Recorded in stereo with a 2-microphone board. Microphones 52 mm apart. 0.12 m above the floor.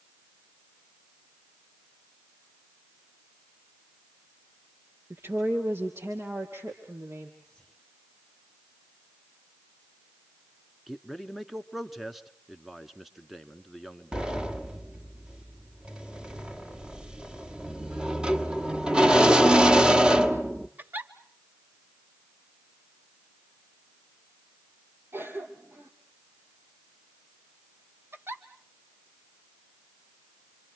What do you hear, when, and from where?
5.1 s a woman speaking: 55° right (ahead or behind), 2.5 m; by 7.3 s 65° right (ahead or behind), 3 m
7.4 s whispering: 10° left (ahead or behind), 3 m
10.9 s a man speaking: centre (ahead or behind), 1.0 m
14.1 s a sliding door: 15° right (ahead or behind), 1.4 m
20.8 s a giggle: 40° right (ahead or behind), 1.4 m
25.1 s a cough: 45° right (ahead or behind), 3.5 m
28.1 s a giggle: 50° right (ahead or behind), 1.8 m